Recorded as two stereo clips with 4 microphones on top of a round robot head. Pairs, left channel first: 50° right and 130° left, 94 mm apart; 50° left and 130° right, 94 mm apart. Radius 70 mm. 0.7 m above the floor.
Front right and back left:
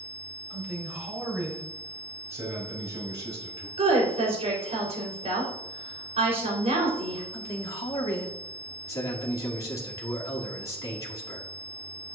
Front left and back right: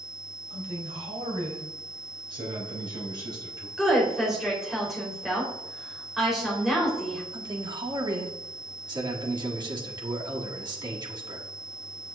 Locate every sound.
0.5 s a man speaking: 145° right, 3.5 m; by 3.7 s 175° left, 4 m
3.8 s a woman speaking: 140° left, 3.5 m
7.3 s a man speaking: 100° right, 1.8 m